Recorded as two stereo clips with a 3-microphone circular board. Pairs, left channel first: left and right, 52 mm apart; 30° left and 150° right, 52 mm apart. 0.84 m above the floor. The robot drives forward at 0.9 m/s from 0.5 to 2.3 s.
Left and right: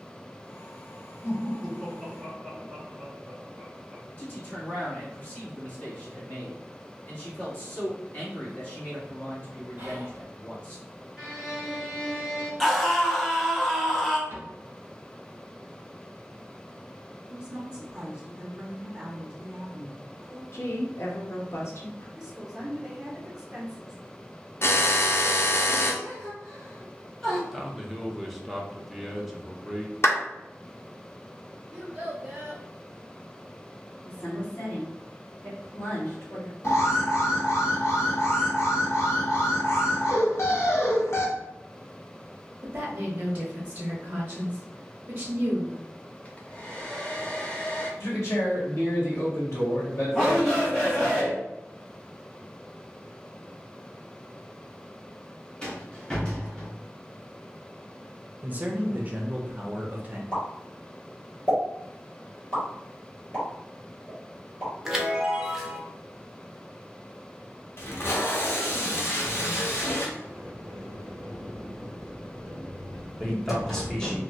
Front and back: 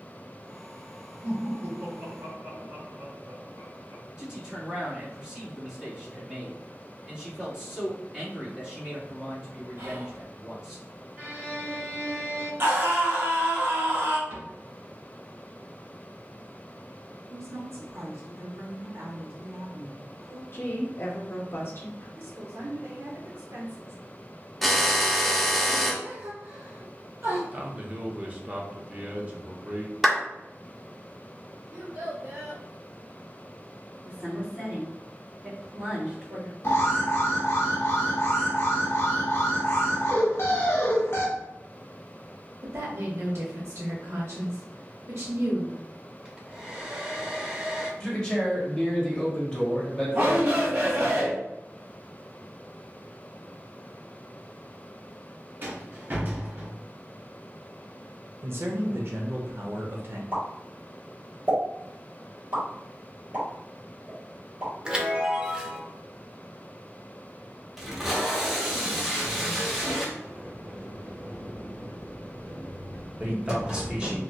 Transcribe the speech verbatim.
Tootsie turned round and perceived the mistake she had made, and she felt so angry that she made up her mind to be revenged at once. Ah! It was not surprising that bringing him out into the avenue. Gee, ever robust and crystals, I'm the head of expenses. Down the hill they stopped at the edge of a great... You go, girl. The sun was setting. It plunged toward her. But that made no difference to her conscience, which knew. She took a chair near the open door and bent forward. Concerning the general power of tank. But he thought the species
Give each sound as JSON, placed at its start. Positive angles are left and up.
{"t": 1.2, "sound": "laughter", "azimuth_deg": -165, "distance_m": 1.1}
{"t": 4.2, "sound": "a man speaking", "azimuth_deg": 145, "distance_m": 1.5}
{"t": 9.8, "sound": "whispering", "azimuth_deg": -145, "distance_m": 1.3}
{"t": 11.2, "sound": "a violin", "azimuth_deg": -175, "distance_m": 1.8}
{"t": 12.6, "sound": "a scream", "azimuth_deg": 180, "distance_m": 0.8}
{"t": 14.3, "sound": "a cupboard door", "azimuth_deg": -135, "distance_m": 1.6}
{"t": 17.3, "sound": "a woman speaking", "azimuth_deg": -160, "distance_m": 1.4}
{"t": 20.5, "sound": "a woman speaking", "azimuth_deg": 65, "distance_m": 0.7}
{"t": 22.2, "sound": "a woman speaking", "azimuth_deg": -170, "distance_m": 1.0}
{"t": 24.6, "sound": "a drill", "azimuth_deg": 120, "distance_m": 0.6}
{"t": 26.0, "sound": "a gasp", "azimuth_deg": -175, "distance_m": 1.9}
{"t": 27.5, "sound": "a man speaking", "azimuth_deg": -175, "distance_m": 0.6}
{"t": 30.0, "sound": "a clap", "azimuth_deg": 125, "distance_m": 1.4}
{"t": 31.7, "sound": "a child speaking", "azimuth_deg": -160, "distance_m": 1.1}
{"t": 34.0, "sound": "a woman speaking", "azimuth_deg": 150, "distance_m": 1.4}
{"t": 36.6, "sound": "an alarm", "azimuth_deg": 65, "distance_m": 0.8}
{"t": 42.6, "sound": "a woman speaking", "azimuth_deg": -140, "distance_m": 1.3}
{"t": 46.2, "sound": "a hair dryer", "azimuth_deg": 150, "distance_m": 0.6}
{"t": 48.0, "sound": "a man speaking", "azimuth_deg": 110, "distance_m": 1.5}
{"t": 50.1, "sound": "a shout", "azimuth_deg": 170, "distance_m": 0.7}
{"t": 55.6, "sound": "a rattle", "azimuth_deg": 165, "distance_m": 0.9}
{"t": 58.4, "sound": "a man speaking", "azimuth_deg": -140, "distance_m": 0.6}
{"t": 60.3, "sound": "a pop", "azimuth_deg": 160, "distance_m": 1.8}
{"t": 64.8, "sound": "a chime", "azimuth_deg": -155, "distance_m": 0.6}
{"t": 67.8, "sound": "tape being pulled", "azimuth_deg": 130, "distance_m": 0.8}
{"t": 70.2, "sound": "a sliding door", "azimuth_deg": -170, "distance_m": 1.0}
{"t": 73.2, "sound": "a man speaking", "azimuth_deg": 165, "distance_m": 0.9}